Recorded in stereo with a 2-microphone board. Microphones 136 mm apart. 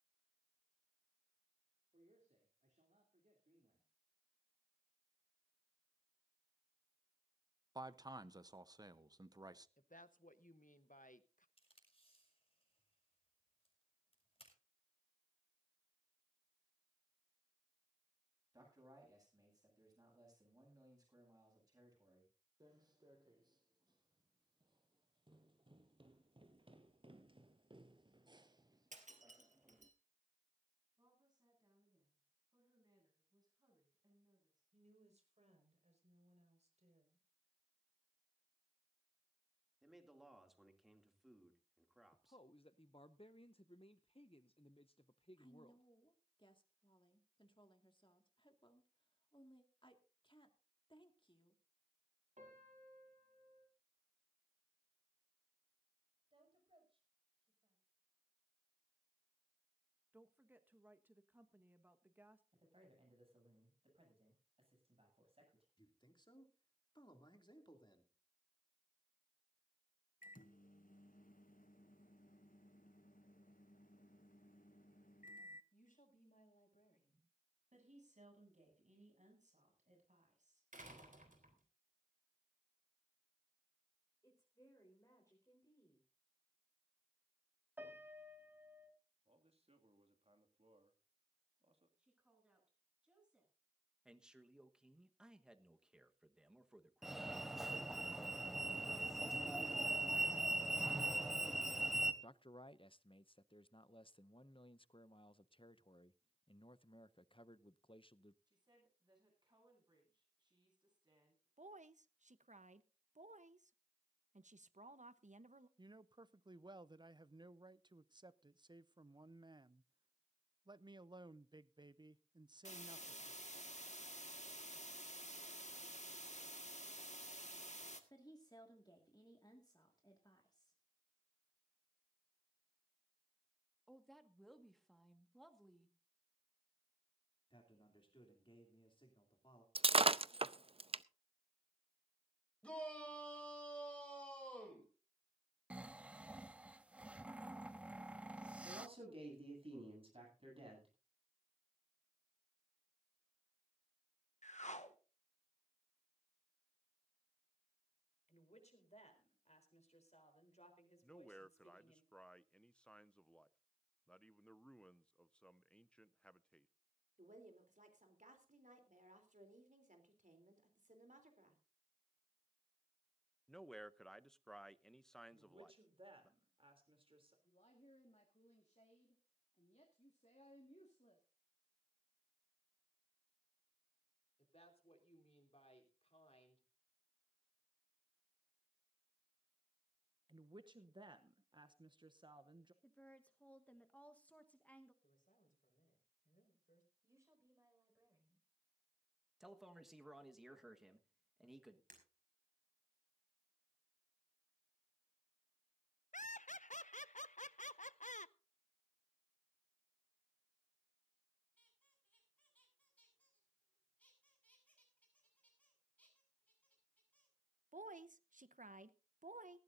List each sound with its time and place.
1.9 s a man speaking: 65° right (ahead or behind), 3 m
7.8 s a man speaking: 30° right (ahead or behind), 0.8 m
9.8 s a woman speaking: 80° left, 1.0 m
11.6 s tape being pulled: 45° left (ahead or behind), 6.5 m
18.5 s a man speaking: 30° right (ahead or behind), 10 m
22.6 s footsteps: 30° right (ahead or behind), 3.5 m; by 29.9 s 15° right (ahead or behind), 1.7 m
28.9 s breaking glass: 65° right (ahead or behind), 3 m
31.0 s a woman speaking: 30° right (ahead or behind), 8 m
34.7 s a woman speaking: 55° right (ahead or behind), 5 m
39.8 s a man speaking: centre (ahead or behind), 2.5 m
42.1 s a man speaking: 45° left (ahead or behind), 0.6 m
45.4 s a woman speaking: 40° left (ahead or behind), 2 m
52.4 s a piano: 60° right (ahead or behind), 5 m
56.3 s a woman speaking: 40° right (ahead or behind), 7.5 m
60.1 s a woman speaking: 15° right (ahead or behind), 1.4 m
62.5 s a man speaking: 45° right (ahead or behind), 8 m
65.8 s a man speaking: 35° left (ahead or behind), 2.5 m
70.2 s a microwave: 85° left, 0.8 m
75.7 s a woman speaking: 70° left (ahead or behind), 6.5 m
77.7 s a woman speaking: 60° right (ahead or behind), 7.5 m
80.7 s a door slam: 80° right, 4 m
84.2 s a woman speaking: 25° left (ahead or behind), 4 m
87.8 s a piano: 15° right (ahead or behind), 4.5 m
89.2 s a man speaking: 45° right (ahead or behind), 2 m
92.0 s a woman speaking: 10° right (ahead or behind), 9.5 m
94.0 s a man speaking: 5° right (ahead or behind), 1.3 m
97.0 s a fire alarm: 5° right (ahead or behind), 1.3 m
102.2 s a man speaking: 40° left (ahead or behind), 0.5 m
108.5 s a woman speaking: 35° right (ahead or behind), 9.5 m
111.6 s a woman speaking: 65° right (ahead or behind), 1.0 m
115.8 s a man speaking: 35° right (ahead or behind), 0.6 m
122.7 s a hiss: 60° left (ahead or behind), 1.7 m
128.1 s a woman speaking: 30° left (ahead or behind), 2 m
133.9 s a woman speaking: centre (ahead or behind), 1.8 m
137.5 s a man speaking: 40° left (ahead or behind), 3 m
139.8 s breaking glass: 45° right (ahead or behind), 0.5 m
142.6 s a shout: 10° left (ahead or behind), 7.5 m
145.7 s snoring: 10° right (ahead or behind), 0.6 m
148.6 s a man speaking: 45° right (ahead or behind), 9.5 m
154.4 s a whoosh: 60° left (ahead or behind), 1.1 m
158.3 s a woman speaking: 55° left (ahead or behind), 4 m
161.0 s a man speaking: 5° left (ahead or behind), 0.5 m
167.2 s a woman speaking: 70° right (ahead or behind), 3.5 m
173.5 s a man speaking: 5° left (ahead or behind), 0.7 m
175.3 s a woman speaking: 45° right (ahead or behind), 3 m
177.4 s a woman speaking: 55° left (ahead or behind), 2 m
184.4 s a woman speaking: 50° left (ahead or behind), 3.5 m
190.3 s a woman speaking: 35° right (ahead or behind), 0.8 m
192.8 s a woman speaking: 10° left (ahead or behind), 1.3 m
195.0 s a man speaking: 80° left, 5 m
197.0 s a woman speaking: 25° right (ahead or behind), 5.5 m
199.4 s a man speaking: 5° right (ahead or behind), 1.4 m
201.9 s breaking glass: 85° right, 5 m
206.1 s laughter: 65° left (ahead or behind), 0.5 m
211.6 s a squeak: 10° left (ahead or behind), 8 m
217.7 s a woman speaking: 75° right (ahead or behind), 0.9 m